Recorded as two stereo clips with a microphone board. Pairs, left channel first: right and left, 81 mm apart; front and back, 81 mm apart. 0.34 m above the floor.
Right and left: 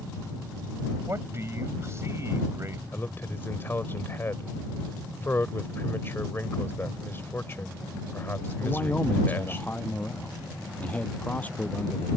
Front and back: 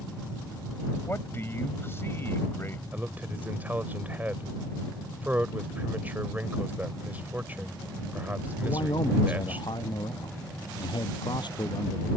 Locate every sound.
1.1 s a man speaking: 50° left
2.9 s a man speaking: 130° right
8.6 s a man speaking: 20° right